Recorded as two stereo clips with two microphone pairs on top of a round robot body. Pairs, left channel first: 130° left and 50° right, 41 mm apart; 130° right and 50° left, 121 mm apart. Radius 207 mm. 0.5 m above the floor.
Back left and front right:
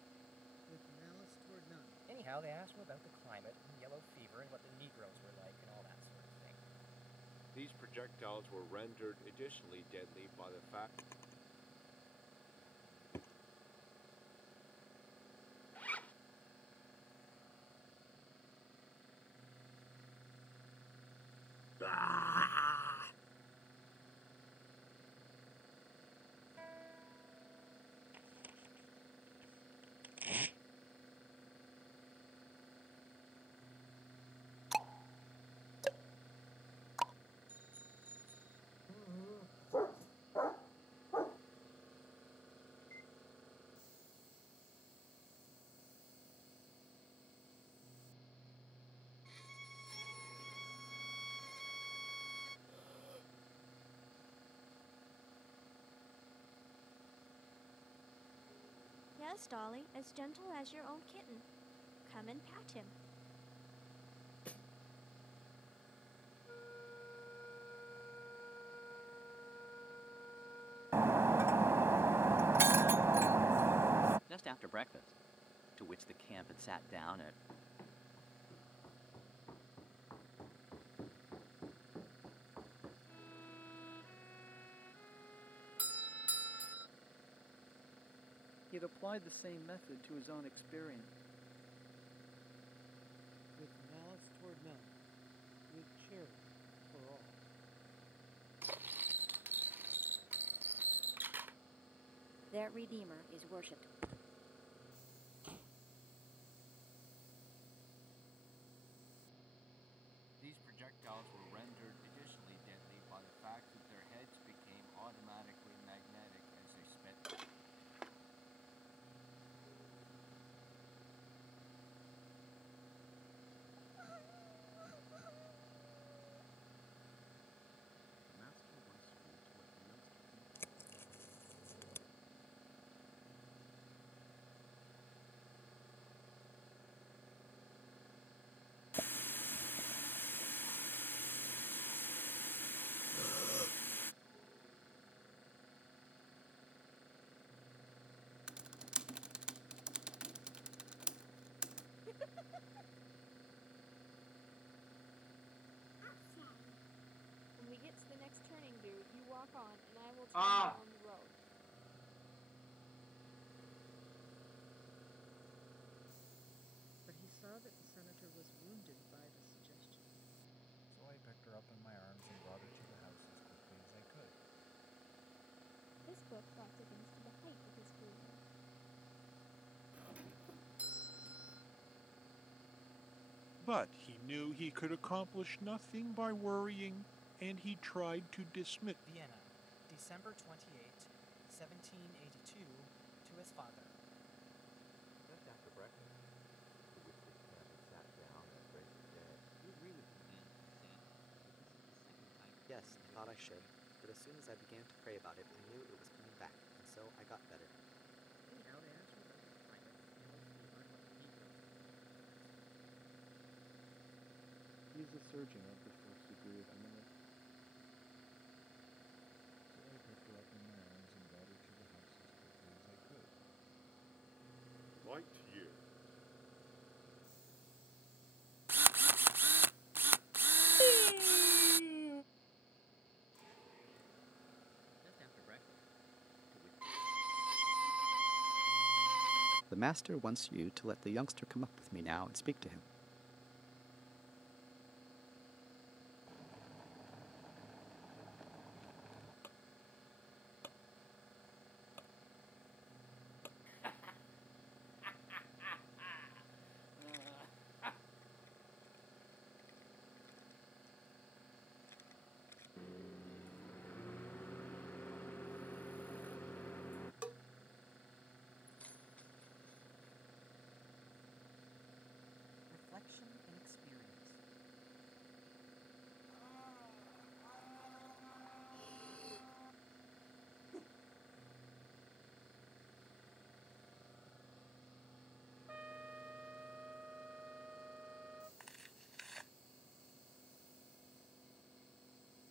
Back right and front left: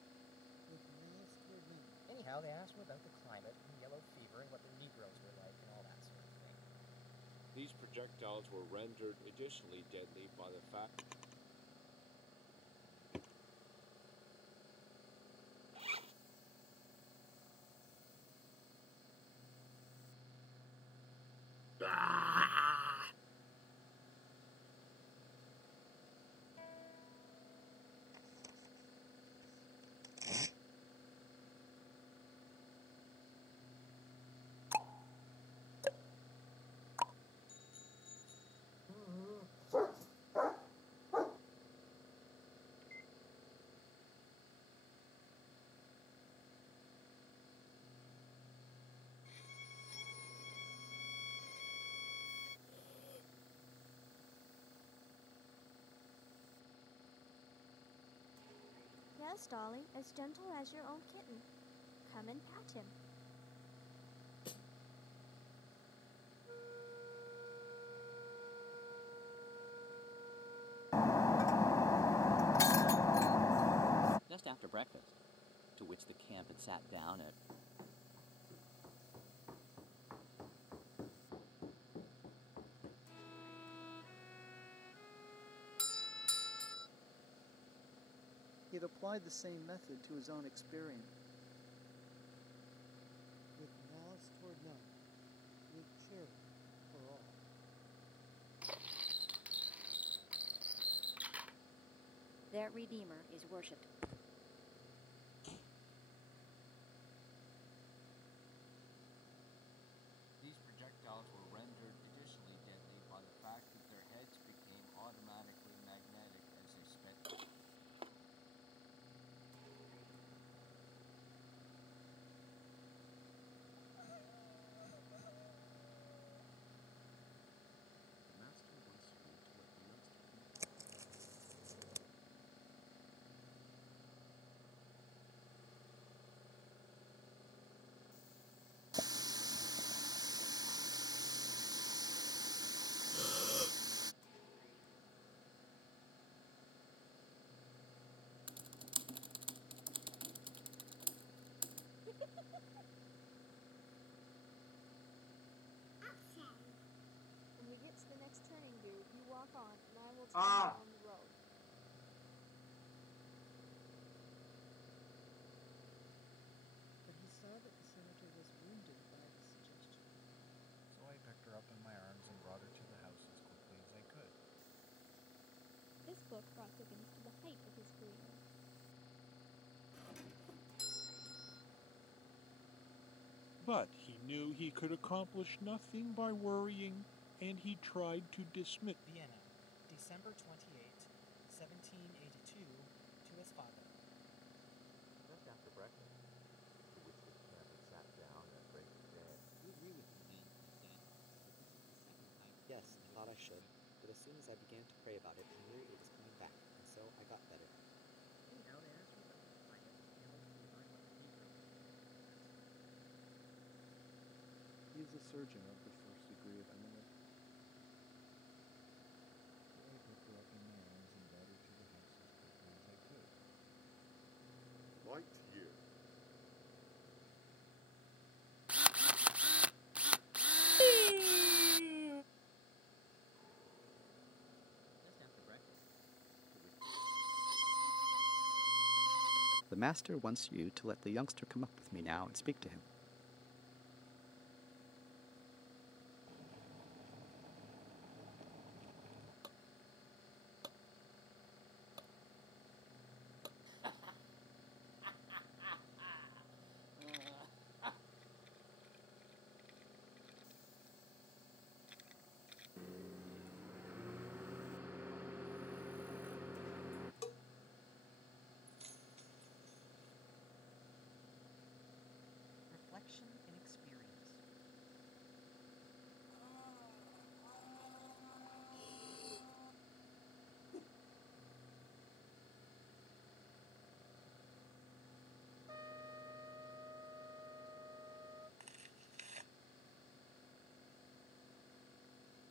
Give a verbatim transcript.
with malice toward none. Anyhow, they asked him about the climate and yellow fever and what the Negroes were like and all that sort of thing. These projectiles were rendered additionally deadly by the fact ah! Yes, Dolly, as gentle as your own kitten. Come and pat him. Just after breakfast, to which the camp had sat down at He had applied the same method to his own experience. With malice toward none, with charity for all. Their Redeemer is worshipped. These projectiles were rendered additionally deadly by the fact that their heads became automatically magnetic as they sped. When we get to the next turning, dude, you walk on, and I will turn ah. on the road. But he saw that the senator was wounded by the suggestion. So I picked her up in my arms and brought her to the house as quickly as I could. This book brought Dickens to the height of his career. But he knew he could accomplish nothing by worrying, and he tried to dismiss. Vienna, December twenty-eighth, seventeen eighty-two, to his father. Just after breakfast, to which the camp had sat down at break of day. You agree with me, son? Yes, I thought I should, but as soon as I began to pray about it, I knew it was coming back, and so I got better. Anyhow, they asked me about the climate, and what the environment He is a surgeon of the first degree of eminence. So I picked her up in my arms and brought her to the house as quickly as I could. Light year. Just after breakfast. The master wants you to let the youngster come up with me now and speak to him. Reflection and experience.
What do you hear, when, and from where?
0.7 s a man speaking: 30° left
2.1 s a man speaking: 75° right
7.5 s a man speaking: 75° left
11.0 s a drawer: 135° left
15.8 s a zipper: 75° left
21.8 s a scream: 125° left
26.6 s a guitar: 105° right
28.1 s tearing paper: 15° right
34.7 s ticking: straight ahead
37.5 s a bicycle bell: 90° right
38.9 s a dog barking: 140° left
42.8 s a microwave: 150° left
49.2 s a violin: 150° right
52.7 s breathing: 120° right
59.2 s a woman speaking: 145° right
64.5 s a snare drum: 175° right
66.5 s a flute: 90° left
70.9 s breaking glass: 65° right
74.3 s a man speaking: 60° left
77.5 s running footsteps: 105° left; by 83.0 s 125° right
83.1 s a violin: 155° left
85.8 s a doorbell: 45° right
88.7 s a man speaking: 95° left
93.6 s a man speaking: 15° right
98.6 s cutlery clinking: 30° right
102.5 s a woman speaking: 25° right
104.0 s a thud: 25° right
105.4 s a door slam: 105° right
110.4 s a man speaking: 75° right
117.2 s dishes clattering: 15° left
123.8 s crying: 120° right
128.3 s a man speaking: straight behind
130.6 s a bird: 115° left
138.9 s a running tap: 100° left
143.1 s breathing: 140° left
148.5 s typing on a keyboard: 10° left
152.1 s a giggle: 25° left
156.0 s a child speaking: 140° left
157.6 s a woman speaking: 15° right
160.3 s a scream: straight behind
167.1 s a woman speaking: 110° right
170.9 s a man speaking: 120° left
176.1 s a woman speaking: 130° left
179.9 s a doorbell: 35° right
183.6 s a man speaking: 140° right
189.0 s a man speaking: 140° right
195.3 s a man speaking: 105° left
199.6 s a man speaking: 165° right
202.7 s a man speaking: 45° left
208.5 s a man speaking: 65° right
214.9 s a man speaking: 40° right
219.7 s a man speaking: 45° left
224.9 s a man speaking: 10° right
228.7 s a drill: 30° right
230.8 s singing: 120° left
235.0 s a man speaking: 5° right
236.8 s a violin: straight ahead
239.7 s a man speaking: 25° right
246.3 s boiling: 35° left
249.4 s a clunk: 105° left
253.7 s laughter: 85° left
257.0 s a rattle: 130° left
262.8 s a microwave: 110° left
267.2 s a bell: 105° right
268.7 s keys jangling: 70° left
272.7 s a man speaking: 50° right
276.3 s a blender: 175° right
278.7 s breathing: 175° right
280.7 s a whoosh: 155° right
285.7 s a trumpet: 5° right
288.6 s tearing paper: 45° left